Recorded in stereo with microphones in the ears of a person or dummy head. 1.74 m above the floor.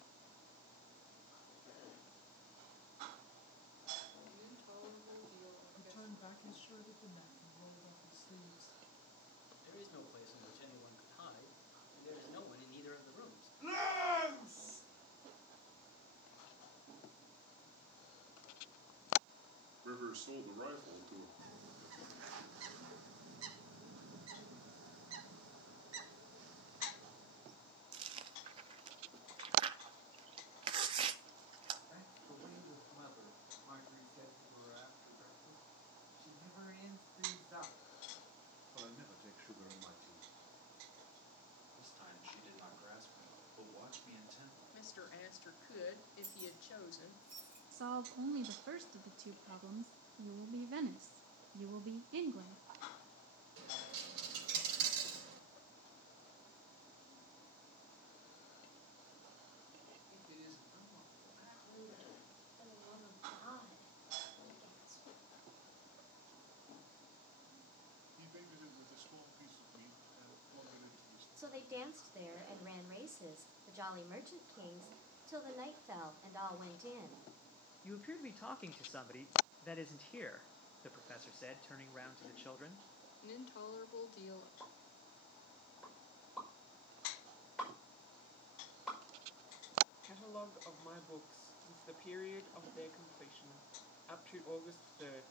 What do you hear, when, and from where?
4.3 s a woman speaking: 65° right (ahead or behind), 3.5 m
5.8 s a woman speaking: 25° left (ahead or behind), 3 m
9.6 s a man speaking: 80° left, 1.7 m
13.6 s a shout: 15° right (ahead or behind), 7 m
19.8 s a man speaking: 85° right, 3.5 m
21.4 s a bird: 85° right, 1.1 m
27.9 s chewing: 30° right (ahead or behind), 0.6 m
31.9 s a man speaking: 20° right (ahead or behind), 7.5 m
38.7 s a man speaking: 15° right (ahead or behind), 1.3 m
41.8 s a man speaking: 40° right (ahead or behind), 8 m
44.7 s a woman speaking: 70° left (ahead or behind), 1.2 m
46.2 s keys jangling: 40° right (ahead or behind), 8 m
47.7 s a woman speaking: 70° right (ahead or behind), 0.6 m
53.6 s a dropped coin: 60° right (ahead or behind), 3 m
60.1 s a woman speaking: 35° right (ahead or behind), 4.5 m
61.6 s a woman speaking: 40° right (ahead or behind), 5 m
68.2 s a man speaking: 75° right (ahead or behind), 1.8 m
71.4 s a woman speaking: 10° right (ahead or behind), 1.5 m
77.8 s a man speaking: 5° left (ahead or behind), 0.6 m
83.2 s a woman speaking: 65° left (ahead or behind), 1.1 m
84.6 s a pop: 5° right (ahead or behind), 5 m
90.0 s a woman speaking: 5° left (ahead or behind), 0.8 m